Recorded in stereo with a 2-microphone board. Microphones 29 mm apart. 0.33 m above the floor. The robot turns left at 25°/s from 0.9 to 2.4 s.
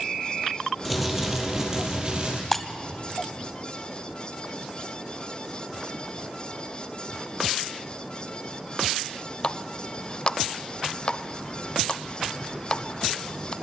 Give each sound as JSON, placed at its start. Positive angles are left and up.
{"t": 0.8, "sound": "crumpling", "azimuth_deg": -5, "distance_m": 4.5}
{"t": 2.5, "sound": "breaking glass", "side_deg": 5, "distance_m": 1.0}
{"t": 9.4, "sound": "a running tap", "side_deg": 30, "distance_m": 0.7}